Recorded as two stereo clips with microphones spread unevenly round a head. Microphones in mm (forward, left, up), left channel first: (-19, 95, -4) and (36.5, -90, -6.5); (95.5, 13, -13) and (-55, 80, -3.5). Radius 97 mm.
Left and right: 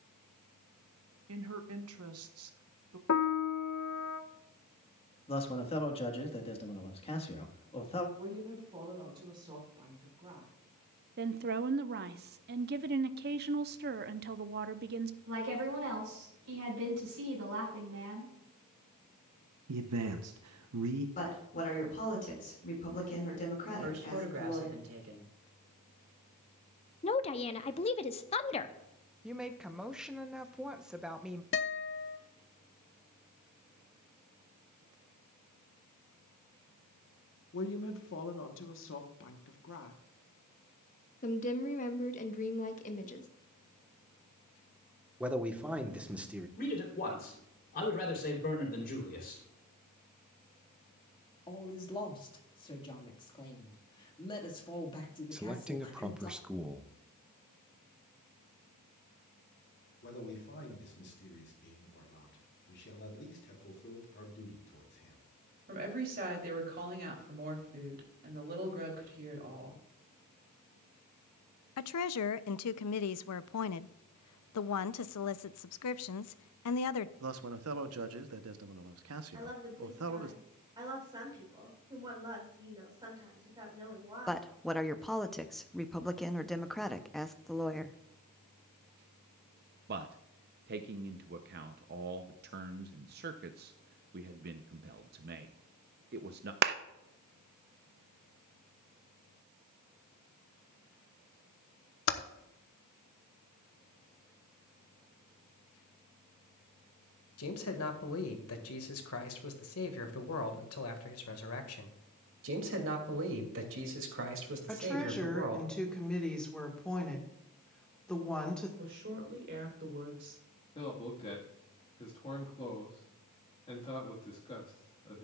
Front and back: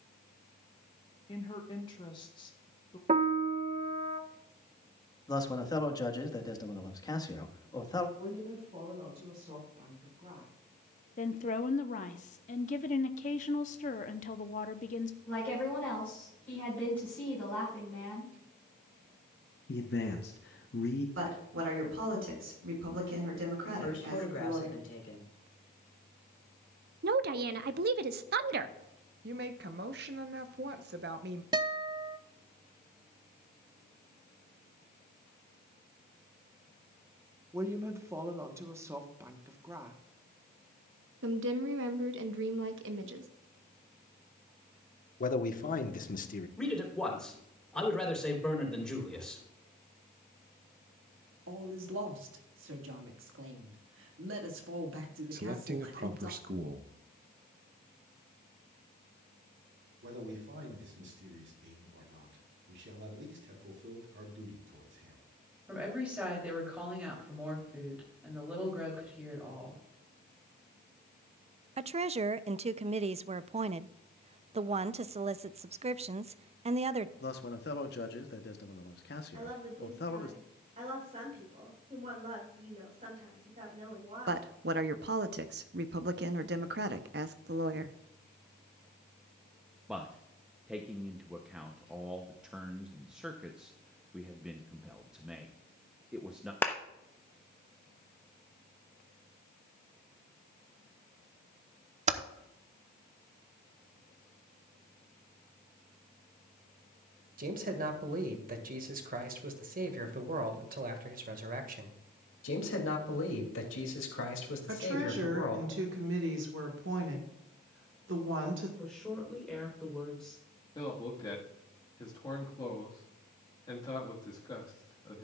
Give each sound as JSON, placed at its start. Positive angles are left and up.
{"t": 1.3, "sound": "a woman speaking", "azimuth_deg": -95, "distance_m": 1.1}
{"t": 3.1, "sound": "a piano", "azimuth_deg": 105, "distance_m": 1.1}
{"t": 5.3, "sound": "a man speaking", "azimuth_deg": 45, "distance_m": 1.5}
{"t": 8.2, "sound": "a woman speaking", "azimuth_deg": -140, "distance_m": 4.5}
{"t": 11.2, "sound": "a woman speaking", "azimuth_deg": -55, "distance_m": 0.6}
{"t": 15.3, "sound": "a woman speaking", "azimuth_deg": -105, "distance_m": 5.0}
{"t": 19.7, "sound": "a man speaking", "azimuth_deg": -70, "distance_m": 0.7}
{"t": 21.1, "sound": "a woman speaking", "azimuth_deg": 160, "distance_m": 5.0}
{"t": 23.7, "sound": "a man speaking", "azimuth_deg": -60, "distance_m": 3.0}
{"t": 27.0, "sound": "a woman speaking", "azimuth_deg": 160, "distance_m": 0.6}
{"t": 29.2, "sound": "a woman speaking", "azimuth_deg": -160, "distance_m": 0.7}
{"t": 31.5, "sound": "a guitar", "azimuth_deg": 90, "distance_m": 0.7}
{"t": 37.5, "sound": "a woman speaking", "azimuth_deg": 80, "distance_m": 1.2}
{"t": 41.2, "sound": "a woman speaking", "azimuth_deg": 160, "distance_m": 1.1}
{"t": 45.2, "sound": "a man speaking", "azimuth_deg": 10, "distance_m": 1.1}
{"t": 46.6, "sound": "a man speaking", "azimuth_deg": 60, "distance_m": 3.5}
{"t": 51.5, "sound": "a man speaking", "azimuth_deg": 175, "distance_m": 1.8}
{"t": 55.3, "sound": "a man speaking", "azimuth_deg": -160, "distance_m": 0.7}
{"t": 60.0, "sound": "a man speaking", "azimuth_deg": 145, "distance_m": 3.5}
{"t": 65.7, "sound": "a woman speaking", "azimuth_deg": -120, "distance_m": 3.0}
{"t": 71.8, "sound": "a woman speaking", "azimuth_deg": 100, "distance_m": 0.5}
{"t": 77.2, "sound": "a man speaking", "azimuth_deg": -65, "distance_m": 0.9}
{"t": 79.3, "sound": "a woman speaking", "azimuth_deg": -145, "distance_m": 4.5}
{"t": 84.3, "sound": "a woman speaking", "azimuth_deg": -165, "distance_m": 0.6}
{"t": 89.9, "sound": "a man speaking", "azimuth_deg": -120, "distance_m": 0.6}
{"t": 96.6, "sound": "a clap", "azimuth_deg": -105, "distance_m": 0.7}
{"t": 102.1, "sound": "typing on a keyboard", "azimuth_deg": 110, "distance_m": 0.9}
{"t": 107.4, "sound": "a man speaking", "azimuth_deg": 120, "distance_m": 1.7}
{"t": 112.4, "sound": "a man speaking", "azimuth_deg": -50, "distance_m": 2.5}
{"t": 114.7, "sound": "a woman speaking", "azimuth_deg": -170, "distance_m": 1.5}
{"t": 118.8, "sound": "a woman speaking", "azimuth_deg": -110, "distance_m": 3.5}
{"t": 120.8, "sound": "a man speaking", "azimuth_deg": 40, "distance_m": 1.6}